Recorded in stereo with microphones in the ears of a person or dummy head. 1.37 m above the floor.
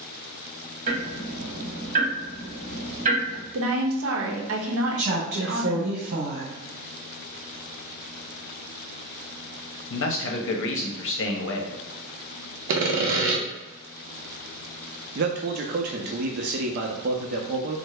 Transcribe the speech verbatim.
Then I am sorry, I cannot accept the honor. Chapter forty-five. You must have a good reason for staying away. You have told your coachman to leave the city by the Porta del Popolo?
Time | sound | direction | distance
0.9 | ticking | 40° right (ahead or behind) | 1.3 m
3.5 | a woman speaking | 70° right (ahead or behind) | 0.7 m
5.0 | a woman speaking | 50° right (ahead or behind) | 1.2 m
9.9 | a man speaking | 65° left (ahead or behind) | 0.7 m
12.7 | sawing | 75° right (ahead or behind) | 0.7 m
15.2 | a man speaking | 55° right (ahead or behind) | 0.6 m